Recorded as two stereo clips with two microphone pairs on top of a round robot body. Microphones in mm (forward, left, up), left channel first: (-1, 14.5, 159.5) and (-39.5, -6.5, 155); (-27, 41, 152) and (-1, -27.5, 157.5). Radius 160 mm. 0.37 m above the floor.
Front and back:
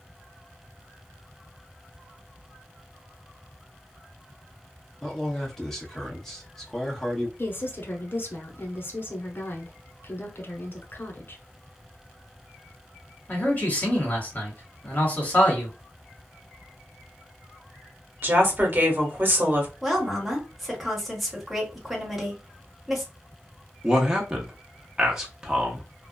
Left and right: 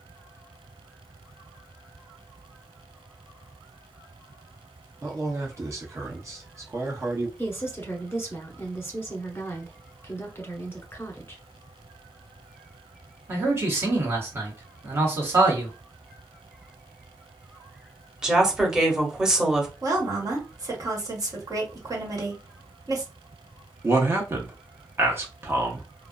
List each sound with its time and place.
5.0 s a man speaking: 55° right, 1.2 m
7.4 s a woman speaking: 60° left, 1.2 m
13.3 s a man speaking: 15° right, 1.9 m
18.2 s a woman speaking: 155° right, 1.2 m
19.8 s a woman speaking: 70° right, 1.5 m
23.8 s a man speaking: 100° right, 0.9 m